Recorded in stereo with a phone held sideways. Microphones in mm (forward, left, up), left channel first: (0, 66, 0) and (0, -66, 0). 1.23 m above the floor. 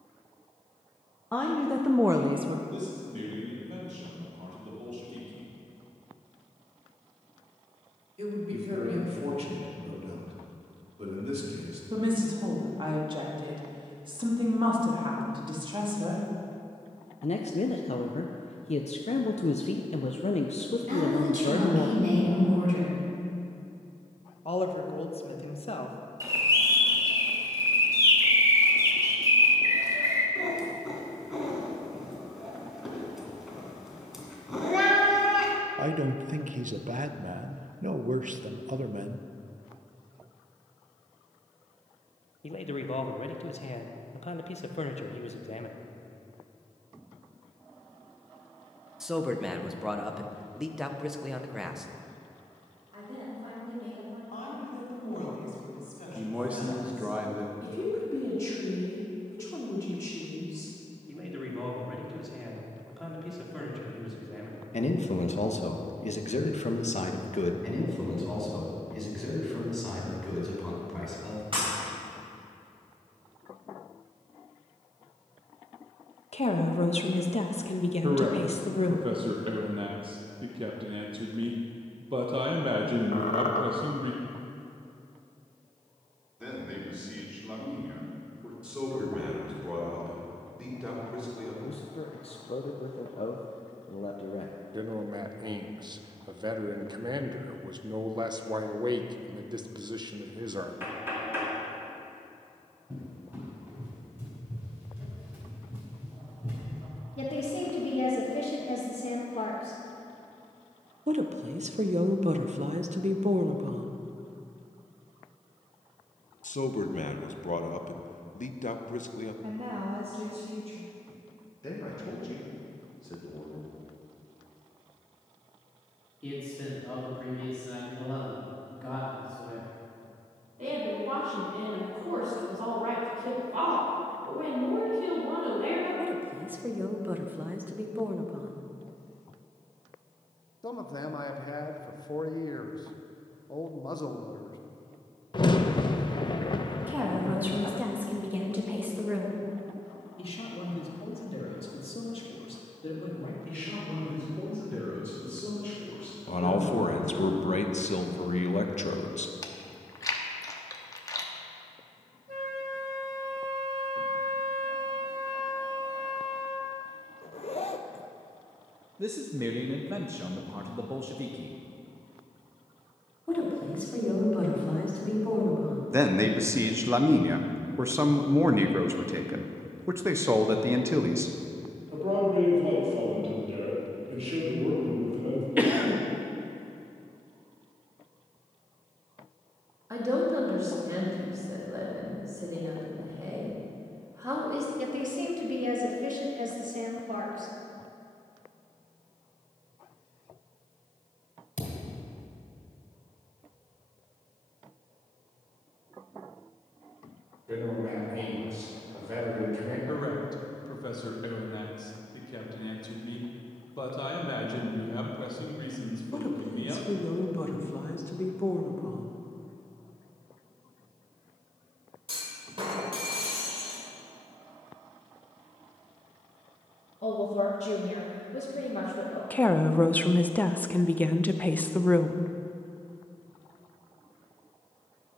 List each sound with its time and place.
1.3 s a woman speaking: 15° left (ahead or behind), 0.9 m; by 2.6 s 50° right (ahead or behind), 0.5 m
2.7 s a man speaking: 60° right (ahead or behind), 2 m
8.2 s a man speaking: 55° right (ahead or behind), 2.5 m
11.9 s a woman speaking: 40° right (ahead or behind), 1.7 m
17.2 s a woman speaking: 55° left (ahead or behind), 0.5 m
20.9 s a woman speaking: 80° right, 4 m
24.4 s a woman speaking: 50° left (ahead or behind), 1.0 m
26.2 s a bird: 25° right (ahead or behind), 1.2 m
30.4 s a cat meowing: 5° right (ahead or behind), 2 m
35.8 s a man speaking: 75° right (ahead or behind), 0.5 m
42.4 s a man speaking: 55° left (ahead or behind), 0.8 m
49.0 s a man speaking: 5° right (ahead or behind), 0.8 m
52.9 s a woman speaking: 45° right (ahead or behind), 3 m
54.3 s a woman speaking: 85° left, 3.5 m
56.1 s a man speaking: 10° right (ahead or behind), 1.0 m
57.6 s a woman speaking: 15° left (ahead or behind), 2.5 m
61.1 s a man speaking: centre (ahead or behind), 2.5 m
64.7 s a man speaking: 60° left (ahead or behind), 0.9 m
67.6 s a man speaking: centre (ahead or behind), 3.5 m
71.5 s breaking glass: 40° right (ahead or behind), 4.5 m
76.3 s a woman speaking: 55° left (ahead or behind), 0.9 m
78.0 s a man speaking: 40° right (ahead or behind), 0.7 m
83.1 s a squeak: 70° left (ahead or behind), 1.0 m
86.4 s a man speaking: 10° right (ahead or behind), 3.5 m
88.6 s a man speaking: 10° right (ahead or behind), 3.5 m
91.6 s a man speaking: 50° left (ahead or behind), 0.6 m
94.7 s a man speaking: 35° right (ahead or behind), 0.7 m
100.8 s knocking: 20° right (ahead or behind), 2.5 m
102.9 s a cupboard door: 15° right (ahead or behind), 4.5 m
107.2 s a woman speaking: 55° left (ahead or behind), 1.4 m
111.1 s a woman speaking: 60° right (ahead or behind), 0.7 m
116.4 s a man speaking: 70° left (ahead or behind), 0.7 m
119.4 s a woman speaking: 50° right (ahead or behind), 1.1 m
121.6 s a man speaking: 25° left (ahead or behind), 1.5 m
126.2 s a man speaking: 10° left (ahead or behind), 2.5 m
130.6 s a woman speaking: 85° right, 3.5 m
136.0 s a woman speaking: 15° right (ahead or behind), 0.9 m
140.6 s a man speaking: 30° left (ahead or behind), 0.7 m
145.3 s a crack: 35° left (ahead or behind), 0.5 m
146.9 s a woman speaking: 15° right (ahead or behind), 1.7 m
150.2 s a man speaking: 45° left (ahead or behind), 2.0 m
153.4 s a man speaking: 20° right (ahead or behind), 3.5 m
156.3 s a man speaking: 60° left (ahead or behind), 0.8 m
159.4 s chewing: 25° left (ahead or behind), 0.9 m
162.3 s a flute: 80° right, 2.5 m
167.2 s a zipper: 55° left (ahead or behind), 0.6 m
169.0 s a man speaking: 20° right (ahead or behind), 0.7 m
173.3 s a woman speaking: 10° left (ahead or behind), 3 m
175.9 s a man speaking: 20° right (ahead or behind), 0.7 m
181.9 s a man speaking: 55° right (ahead or behind), 2.5 m
185.6 s a cough: 10° right (ahead or behind), 1.5 m
189.9 s a woman speaking: 25° right (ahead or behind), 2 m
194.8 s a woman speaking: 80° right, 1.9 m
201.6 s a thud: 70° left (ahead or behind), 2.5 m
207.5 s a man speaking: 25° right (ahead or behind), 4 m
209.9 s a man speaking: 30° left (ahead or behind), 1.6 m
216.1 s a woman speaking: 20° left (ahead or behind), 1.3 m
222.1 s a clunk: 40° right (ahead or behind), 1.9 m
227.0 s a woman speaking: 60° left (ahead or behind), 1.3 m
229.3 s a woman speaking: 15° left (ahead or behind), 0.5 m